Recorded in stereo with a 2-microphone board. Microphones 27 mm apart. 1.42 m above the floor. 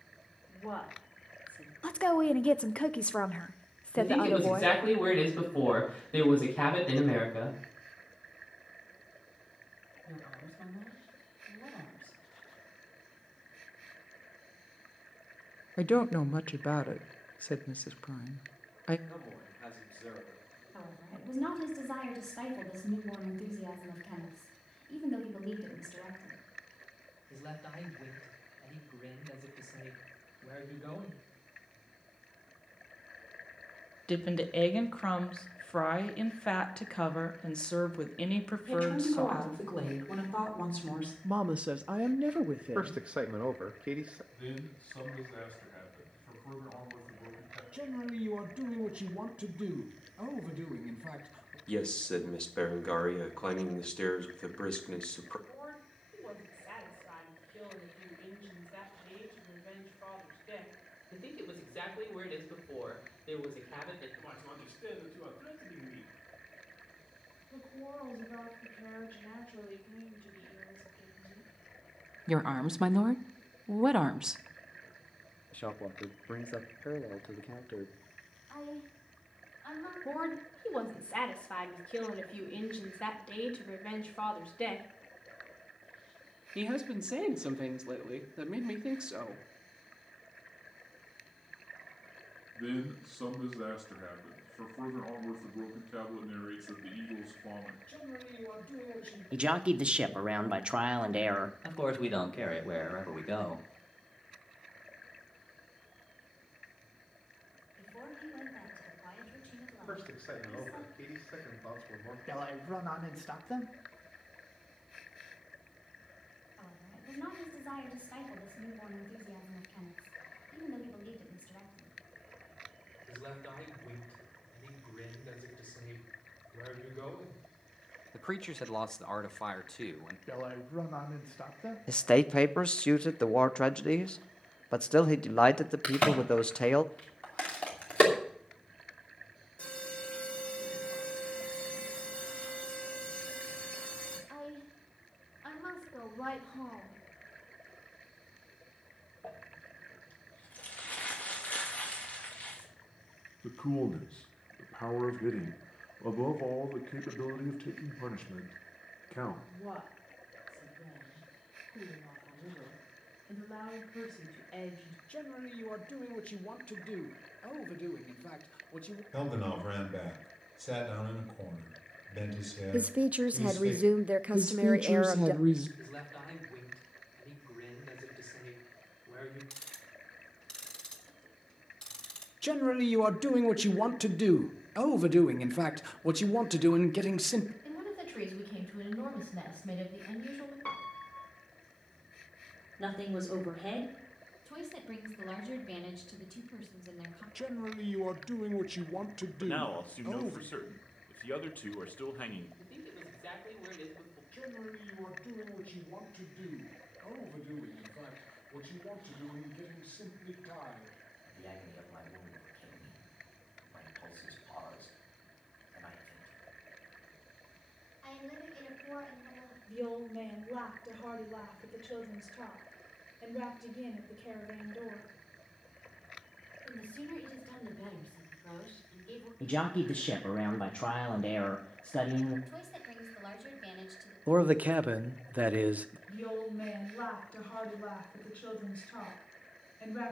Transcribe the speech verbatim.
What? Let's go in and get some cookies from her, said the other boy. I think it was exactly where it is before there was a cabin in America. There are arms on that? What arms? I don't know much about it, said Missus Prime. I... No one has observed. However, it was not his desire to stifle this newborn enthusiasm of Kenneth's, even though he believed it misdirected. His left eye winked, and he grinned as if to say, "Where are you going?" Dip into egg and crumbs, fry in fat to cover, and serve with any preferred sauce. They turned to go out of the glade when a thought once more... Mama says I am never with him. First excitement over, Katie said... Then some disaster happened. For further on with the broken text. Generally, you are doing what you want to do. Overdoing, in fact. Yes, said Miss Berengaria, climbing the stairs with a briskness super... He wasn't satisfied with killing a few Injuns that day to revenge Father's death. I think it was exactly where it is before. There was a cabin that... Come on, to understand that you are threatening me. The quarrels about the carriage naturally came to the ears of Kennedy. Your arms, my lord? What arms? The shopwalker brings up parallel to the counter. I... I'm not bored. He wasn't satisfied with killing a few Injuns that day to revenge Father's death. He has been saying some things lately that made me think so. Then some disaster happened. For further onward, the broken tablet narrates that the eagles vomit. We jockeyed the ship around by trial and error. Of course, we don't carry it wherever we go. Before he went back to the quiet routine of life, first excitement over, Katie's second thoughts were more... Shall I run on and stop them? However, it was not his desire to stifle this newborn enthusiasm of Kenneth's, even though he believed it misdirected. His left eye winked, and he grinned as if to say, "Where are you going?" The creatures had lost the art of fire too, and... Shall I run on and stop them? His state papers suited the war tragedies, but still he delighted the people with those tales. I... I must go right home. The coolness, the power of hitting, above all, the capability of taking punishment, count. What? said Ben, cooling off a little, and allowing Percy to edge. Generally, you are doing what you want to do. Overdoing, in fact, what you... Eldenov ran back, sat down in a corner, bent his head. His features his had fa- resumed their customary air of... Had res- his left eye winked, and he grinned as if to say, "Where are you?" Generally, you are doing what you want to do. Overdoing, in fact, what you want to do and getting simple. In one of the trees, we came to an enormous nest made of the unusual... Nothing was overhead. Choice that brings the larger advantage to the two persons in their company. Generally, you are doing what you want to do. But now I'll soon know for certain if the other two are still hanging. I think it was exactly where it is before. Generally, you are doing what you want to do. Overdoing, in fact, what you want to do and getting simply tired. The agony of my wound will kill me. My pulses pause, and I think. I am living in a poor and humble... The old man laughed a hearty laugh at the children's talk, and rapped again at the caravan door. And the sooner it is done, the better, said the Roche, and gave... He jockeyed the ship around by trial and error, studying... The choice that brings the larger advantage to the... Or of the cabin, that is... The old man laughed a hearty laugh at the children's talk, and rapped...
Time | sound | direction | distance
0.5 | a woman speaking | 85° left | 2 m
1.8 | a woman speaking | 50° left (ahead or behind) | 0.6 m
4.0 | a man speaking | 90° left | 5.5 m
10.1 | a woman speaking | 85° left | 5.5 m
15.8 | a woman speaking | 70° left (ahead or behind) | 0.6 m
19.1 | a man speaking | 85° left | 4.5 m
20.7 | a woman speaking | 20° left (ahead or behind) | 3 m
27.3 | a man speaking | 35° left (ahead or behind) | 2.0 m
34.1 | a woman speaking | 35° left (ahead or behind) | 1.3 m
38.6 | a woman speaking | 70° left (ahead or behind) | 5 m
41.2 | a woman speaking | 50° right (ahead or behind) | 0.6 m
42.8 | a man speaking | 45° right (ahead or behind) | 0.6 m
44.3 | a man speaking | 55° left (ahead or behind) | 6.5 m
47.7 | a man speaking | 45° right (ahead or behind) | 1.5 m
51.7 | a man speaking | 40° left (ahead or behind) | 1.8 m
55.5 | a woman speaking | 85° left | 6.5 m
61.1 | a man speaking | 60° left (ahead or behind) | 5 m
64.2 | a man speaking | 70° left (ahead or behind) | 5.5 m
67.5 | a woman speaking | 85° left | 5 m
72.3 | a woman speaking | 25° right (ahead or behind) | 0.6 m
75.5 | a man speaking | 70° left (ahead or behind) | 0.8 m
78.5 | a woman speaking | 75° left (ahead or behind) | 7 m
80.0 | a woman speaking | 50° left (ahead or behind) | 2.5 m
86.5 | a woman speaking | 30° right (ahead or behind) | 1.1 m
92.5 | a man speaking | 10° right (ahead or behind) | 3 m
97.9 | a man speaking | 65° left (ahead or behind) | 7.5 m
99.3 | a man speaking | 45° right (ahead or behind) | 0.9 m
101.6 | a man speaking | 30° left (ahead or behind) | 1.7 m
107.8 | a woman speaking | 65° left (ahead or behind) | 7.5 m
109.9 | a man speaking | 55° left (ahead or behind) | 3.5 m
112.3 | a man speaking | 20° left (ahead or behind) | 1.7 m
116.6 | a woman speaking | 65° left (ahead or behind) | 6.5 m
123.1 | a man speaking | 65° left (ahead or behind) | 7.5 m
128.1 | a man speaking | 20° left (ahead or behind) | 0.7 m
130.3 | a man speaking | 45° left (ahead or behind) | 1.0 m
131.9 | a man speaking | 40° left (ahead or behind) | 0.6 m
135.8 | a crack | 60° left (ahead or behind) | 3 m
139.6 | an alarm | 55° left (ahead or behind) | 4 m
144.3 | a woman speaking | 40° left (ahead or behind) | 3 m
149.2 | crumpling | 90° left | 2.5 m
153.4 | a man speaking | 45° left (ahead or behind) | 1.0 m
159.5 | a woman speaking | 25° left (ahead or behind) | 2 m
165.1 | a man speaking | 55° left (ahead or behind) | 1.3 m
169.1 | a man speaking | 5° right (ahead or behind) | 5 m
172.7 | a woman speaking | 60° right (ahead or behind) | 0.6 m
174.3 | a woman speaking | 35° right (ahead or behind) | 0.6 m
175.8 | a man speaking | 45° left (ahead or behind) | 4 m
179.5 | ticking | 25° left (ahead or behind) | 1.9 m
182.4 | a man speaking | 5° left (ahead or behind) | 0.7 m
187.6 | a woman speaking | 60° left (ahead or behind) | 5.5 m
190.7 | a piano | 70° left (ahead or behind) | 2.5 m
192.8 | a woman speaking | centre (ahead or behind) | 2 m
194.4 | a woman speaking | 20° left (ahead or behind) | 2.5 m
197.3 | a man speaking | 5° right (ahead or behind) | 0.8 m
199.4 | a man speaking | 80° left | 1.3 m
202.6 | a man speaking | 80° left | 4 m
204.3 | a man speaking | 75° left (ahead or behind) | 6.5 m
211.3 | a man speaking | 70° left (ahead or behind) | 6.5 m
218.0 | a woman speaking | 25° left (ahead or behind) | 4.5 m
219.7 | a woman speaking | 5° right (ahead or behind) | 4.5 m
226.7 | a woman speaking | 75° left (ahead or behind) | 4.5 m
229.4 | a man speaking | 55° left (ahead or behind) | 1.2 m
232.5 | a woman speaking | centre (ahead or behind) | 3.5 m
234.3 | a man speaking | 85° right | 0.7 m
236.1 | a woman speaking | 55° left (ahead or behind) | 6.5 m